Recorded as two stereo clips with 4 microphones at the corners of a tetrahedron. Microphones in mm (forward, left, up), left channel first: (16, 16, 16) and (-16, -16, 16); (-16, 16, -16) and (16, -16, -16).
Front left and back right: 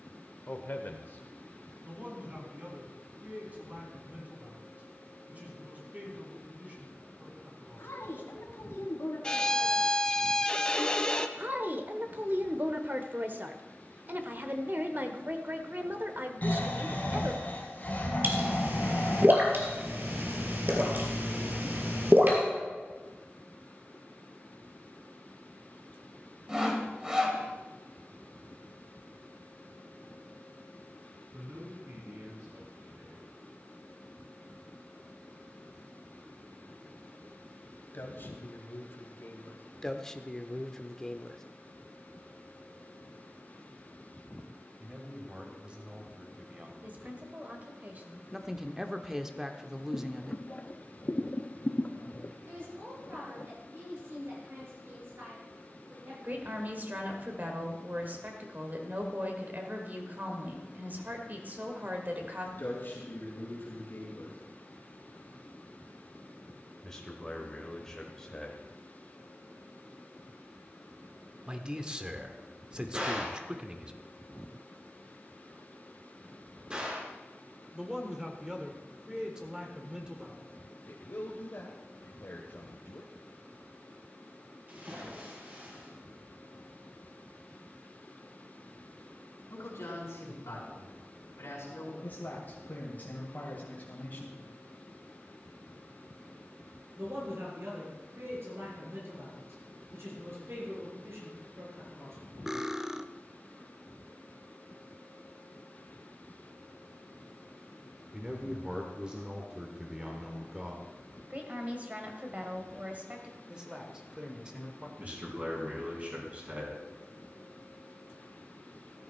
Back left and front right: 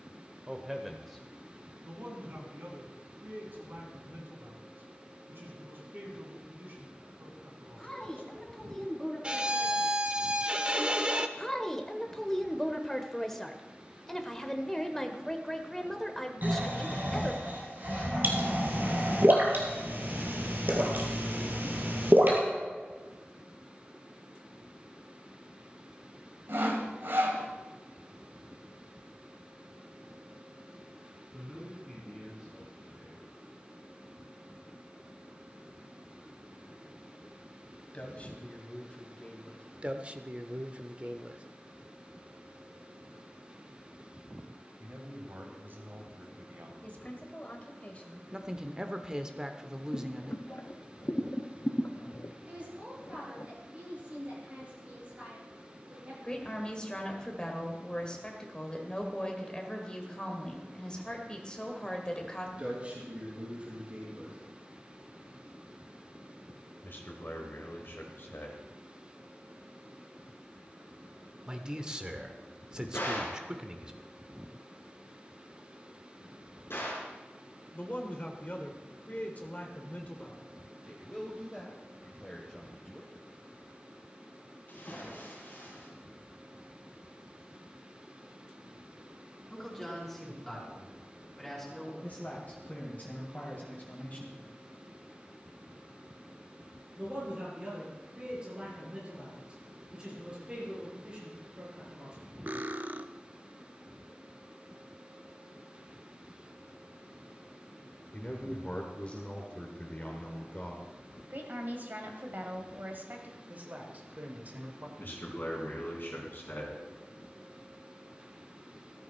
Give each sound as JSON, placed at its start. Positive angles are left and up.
{"t": 0.5, "sound": "a man speaking", "azimuth_deg": 20, "distance_m": 1.1}
{"t": 1.8, "sound": "a man speaking", "azimuth_deg": -85, "distance_m": 4.0}
{"t": 7.8, "sound": "a woman speaking", "azimuth_deg": 60, "distance_m": 2.5}
{"t": 9.2, "sound": "a violin", "azimuth_deg": -10, "distance_m": 0.7}
{"t": 11.4, "sound": "a woman speaking", "azimuth_deg": -150, "distance_m": 1.2}
{"t": 16.4, "sound": "snoring", "azimuth_deg": 0, "distance_m": 4.5}
{"t": 18.2, "sound": "a pop", "azimuth_deg": -90, "distance_m": 2.0}
{"t": 26.5, "sound": "sawing", "azimuth_deg": -60, "distance_m": 1.8}
{"t": 31.3, "sound": "a man speaking", "azimuth_deg": -125, "distance_m": 4.0}
{"t": 37.9, "sound": "a man speaking", "azimuth_deg": 80, "distance_m": 2.5}
{"t": 39.8, "sound": "a man speaking", "azimuth_deg": -25, "distance_m": 0.8}
{"t": 44.8, "sound": "a man speaking", "azimuth_deg": -70, "distance_m": 2.5}
{"t": 46.8, "sound": "a woman speaking", "azimuth_deg": -175, "distance_m": 2.0}
{"t": 48.3, "sound": "a woman speaking", "azimuth_deg": -80, "distance_m": 0.8}
{"t": 49.9, "sound": "boiling", "azimuth_deg": 105, "distance_m": 0.6}
{"t": 52.5, "sound": "a woman speaking", "azimuth_deg": -105, "distance_m": 8.0}
{"t": 56.2, "sound": "a woman speaking", "azimuth_deg": -160, "distance_m": 2.0}
{"t": 62.6, "sound": "a man speaking", "azimuth_deg": 10, "distance_m": 4.0}
{"t": 66.8, "sound": "a man speaking", "azimuth_deg": 125, "distance_m": 1.5}
{"t": 71.5, "sound": "a man speaking", "azimuth_deg": -95, "distance_m": 0.9}
{"t": 72.9, "sound": "a gunshot", "azimuth_deg": 165, "distance_m": 4.0}
{"t": 77.7, "sound": "a man speaking", "azimuth_deg": 165, "distance_m": 1.3}
{"t": 80.9, "sound": "a man speaking", "azimuth_deg": 60, "distance_m": 1.7}
{"t": 84.7, "sound": "a splash", "azimuth_deg": 180, "distance_m": 4.0}
{"t": 89.5, "sound": "a man speaking", "azimuth_deg": 55, "distance_m": 4.5}
{"t": 92.0, "sound": "a man speaking", "azimuth_deg": 85, "distance_m": 2.5}
{"t": 97.0, "sound": "a man speaking", "azimuth_deg": -110, "distance_m": 6.5}
{"t": 102.5, "sound": "cutlery clinking", "azimuth_deg": -60, "distance_m": 0.5}
{"t": 108.1, "sound": "a man speaking", "azimuth_deg": 170, "distance_m": 1.6}
{"t": 111.3, "sound": "a woman speaking", "azimuth_deg": -80, "distance_m": 2.0}
{"t": 113.5, "sound": "a man speaking", "azimuth_deg": -70, "distance_m": 1.9}
{"t": 115.0, "sound": "a man speaking", "azimuth_deg": 175, "distance_m": 4.5}